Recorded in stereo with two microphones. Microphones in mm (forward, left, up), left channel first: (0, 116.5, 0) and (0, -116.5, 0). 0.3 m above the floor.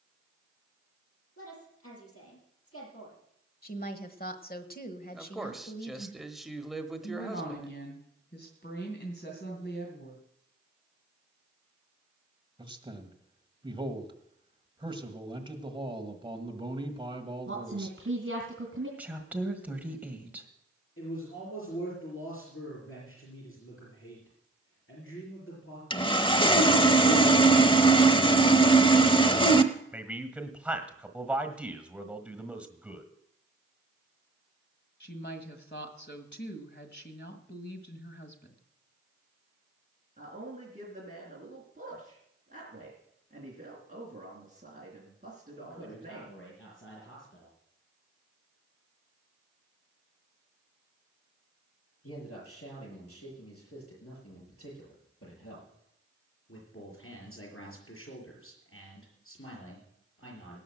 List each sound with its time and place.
1.4 s a woman speaking: 80° left, 6.5 m
3.6 s a woman speaking: 40° left (ahead or behind), 1.2 m
5.1 s a man speaking: centre (ahead or behind), 1.1 m
7.0 s a woman speaking: 50° left (ahead or behind), 2.5 m
12.6 s a man speaking: 20° right (ahead or behind), 1.6 m
17.5 s a woman speaking: 60° right (ahead or behind), 3 m
19.0 s a woman speaking: 5° right (ahead or behind), 1.7 m
21.0 s a man speaking: 65° left (ahead or behind), 5.5 m
25.9 s sawing: 20° left (ahead or behind), 0.7 m
29.9 s a man speaking: 5° right (ahead or behind), 1.3 m
35.0 s a woman speaking: 50° left (ahead or behind), 1.6 m
40.2 s a man speaking: 35° right (ahead or behind), 3.5 m
45.6 s a man speaking: 70° left (ahead or behind), 4.5 m
52.0 s a man speaking: 80° left, 7 m
56.5 s a man speaking: 65° left (ahead or behind), 5.5 m